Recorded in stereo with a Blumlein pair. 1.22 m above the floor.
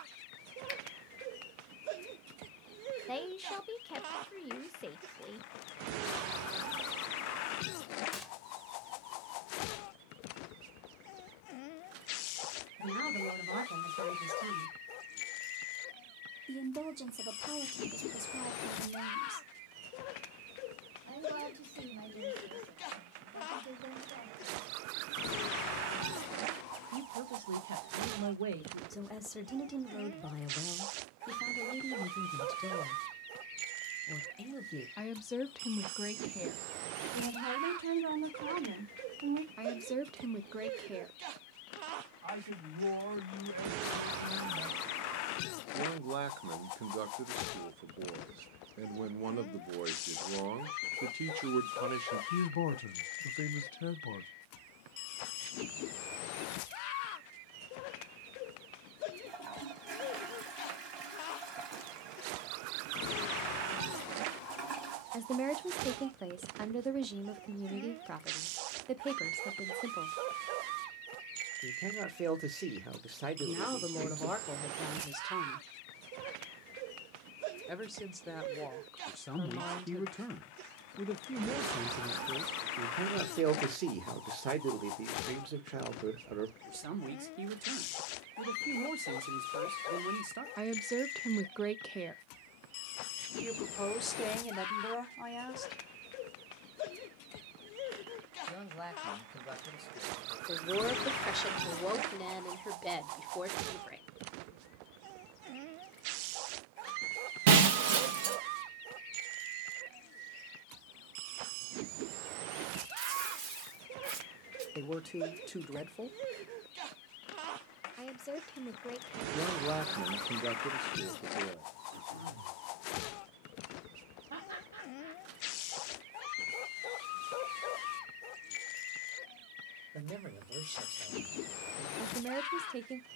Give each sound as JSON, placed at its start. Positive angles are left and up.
{"t": 0.7, "sound": "a finger snap", "azimuth_deg": 35, "distance_m": 0.8}
{"t": 3.1, "sound": "a woman speaking", "azimuth_deg": 15, "distance_m": 0.8}
{"t": 8.1, "sound": "a gunshot", "azimuth_deg": 10, "distance_m": 1.2}
{"t": 12.8, "sound": "a woman speaking", "azimuth_deg": -55, "distance_m": 1.8}
{"t": 16.5, "sound": "a woman speaking", "azimuth_deg": -40, "distance_m": 1.1}
{"t": 21.1, "sound": "a woman speaking", "azimuth_deg": -70, "distance_m": 1.6}
{"t": 26.9, "sound": "a woman speaking", "azimuth_deg": -60, "distance_m": 0.9}
{"t": 28.9, "sound": "a woman speaking", "azimuth_deg": 10, "distance_m": 1.1}
{"t": 35.0, "sound": "a woman speaking", "azimuth_deg": 25, "distance_m": 0.9}
{"t": 37.1, "sound": "a woman speaking", "azimuth_deg": -60, "distance_m": 1.5}
{"t": 39.6, "sound": "a woman speaking", "azimuth_deg": -30, "distance_m": 1.0}
{"t": 42.2, "sound": "a man speaking", "azimuth_deg": -70, "distance_m": 1.4}
{"t": 45.7, "sound": "a man speaking", "azimuth_deg": -45, "distance_m": 0.8}
{"t": 52.3, "sound": "a man speaking", "azimuth_deg": 60, "distance_m": 0.6}
{"t": 59.2, "sound": "a toilet flushing", "azimuth_deg": -30, "distance_m": 1.4}
{"t": 65.1, "sound": "a woman speaking", "azimuth_deg": -25, "distance_m": 0.8}
{"t": 71.6, "sound": "a man speaking", "azimuth_deg": -25, "distance_m": 1.2}
{"t": 73.4, "sound": "a woman speaking", "azimuth_deg": 5, "distance_m": 1.1}
{"t": 77.7, "sound": "a woman speaking", "azimuth_deg": 0, "distance_m": 1.0}
{"t": 79.1, "sound": "a man speaking", "azimuth_deg": 15, "distance_m": 0.6}
{"t": 82.8, "sound": "a man speaking", "azimuth_deg": -35, "distance_m": 1.2}
{"t": 86.7, "sound": "a man speaking", "azimuth_deg": -45, "distance_m": 1.1}
{"t": 90.6, "sound": "a woman speaking", "azimuth_deg": -15, "distance_m": 0.6}
{"t": 93.4, "sound": "a woman speaking", "azimuth_deg": 15, "distance_m": 1.1}
{"t": 98.5, "sound": "a man speaking", "azimuth_deg": 5, "distance_m": 1.3}
{"t": 100.5, "sound": "a woman speaking", "azimuth_deg": 0, "distance_m": 1.0}
{"t": 107.5, "sound": "breaking glass", "azimuth_deg": -50, "distance_m": 0.9}
{"t": 113.0, "sound": "tearing paper", "azimuth_deg": -40, "distance_m": 1.3}
{"t": 114.8, "sound": "a man speaking", "azimuth_deg": 5, "distance_m": 0.8}
{"t": 118.0, "sound": "a woman speaking", "azimuth_deg": 5, "distance_m": 0.6}
{"t": 119.3, "sound": "a man speaking", "azimuth_deg": -25, "distance_m": 0.6}
{"t": 121.9, "sound": "throat clearing", "azimuth_deg": -60, "distance_m": 1.6}
{"t": 124.3, "sound": "laughter", "azimuth_deg": -65, "distance_m": 1.3}
{"t": 129.9, "sound": "a man speaking", "azimuth_deg": -45, "distance_m": 1.4}
{"t": 132.0, "sound": "a woman speaking", "azimuth_deg": -30, "distance_m": 0.6}